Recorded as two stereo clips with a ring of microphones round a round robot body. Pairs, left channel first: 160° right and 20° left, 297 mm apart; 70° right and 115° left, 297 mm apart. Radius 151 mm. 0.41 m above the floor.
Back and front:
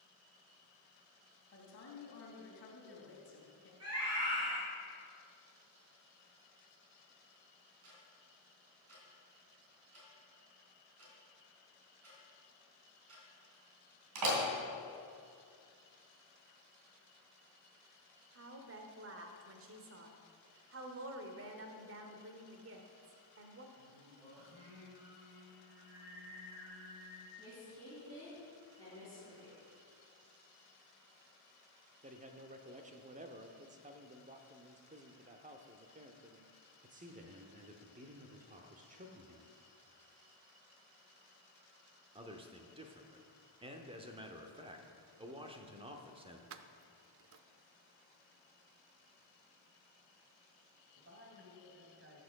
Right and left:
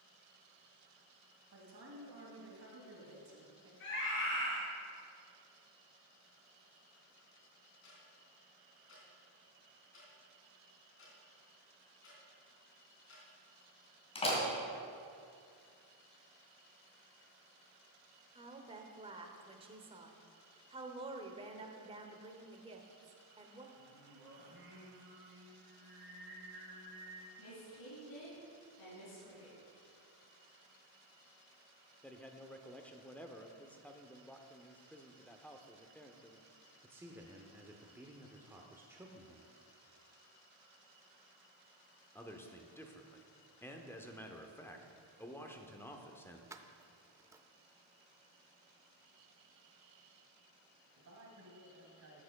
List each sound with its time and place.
1.5 s a woman speaking: 155° left, 3.5 m
3.8 s a scream: 15° right, 4 m
7.8 s ticking: 20° right, 3.5 m
14.2 s a door slam: 5° left, 2.5 m
18.4 s a woman speaking: 45° left, 1.2 m
23.8 s singing: 60° left, 4 m
27.4 s a woman speaking: 50° right, 5 m
32.0 s a man speaking: 10° left, 0.8 m
36.8 s a man speaking: 40° left, 0.9 m
42.1 s a man speaking: straight ahead, 0.9 m
46.5 s keys jangling: 35° left, 0.6 m
51.0 s a man speaking: 70° left, 3 m